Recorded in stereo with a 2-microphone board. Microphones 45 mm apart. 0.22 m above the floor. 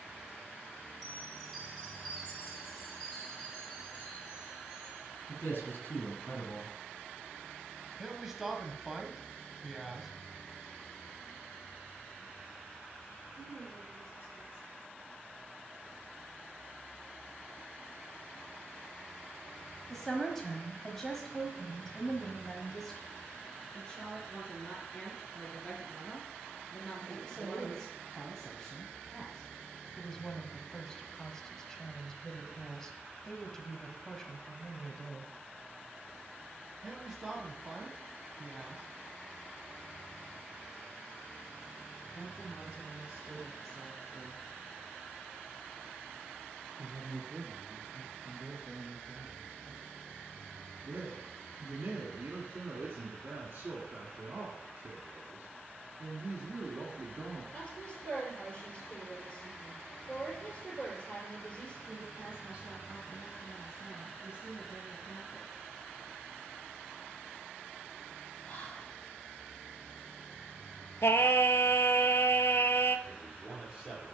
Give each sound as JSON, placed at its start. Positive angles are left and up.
{"t": 1.0, "sound": "a chime", "side_deg": 10, "distance_m": 4.0}
{"t": 5.3, "sound": "a man speaking", "side_deg": 50, "distance_m": 4.0}
{"t": 8.0, "sound": "a man speaking", "side_deg": -5, "distance_m": 1.2}
{"t": 13.4, "sound": "a woman speaking", "side_deg": 55, "distance_m": 3.0}
{"t": 19.9, "sound": "a woman speaking", "side_deg": 10, "distance_m": 1.4}
{"t": 23.7, "sound": "a woman speaking", "side_deg": 20, "distance_m": 3.5}
{"t": 27.0, "sound": "a man speaking", "side_deg": 15, "distance_m": 1.7}
{"t": 30.0, "sound": "a woman speaking", "side_deg": 15, "distance_m": 1.1}
{"t": 36.8, "sound": "a man speaking", "side_deg": -10, "distance_m": 1.1}
{"t": 42.1, "sound": "a woman speaking", "side_deg": 5, "distance_m": 5.5}
{"t": 46.8, "sound": "a man speaking", "side_deg": -35, "distance_m": 3.5}
{"t": 50.9, "sound": "a man speaking", "side_deg": -35, "distance_m": 1.9}
{"t": 57.5, "sound": "a woman speaking", "side_deg": 20, "distance_m": 5.5}
{"t": 61.9, "sound": "a woman speaking", "side_deg": -25, "distance_m": 4.5}
{"t": 68.5, "sound": "whispering", "side_deg": 35, "distance_m": 1.2}
{"t": 71.0, "sound": "singing", "side_deg": 80, "distance_m": 0.6}
{"t": 73.1, "sound": "a man speaking", "side_deg": 0, "distance_m": 4.0}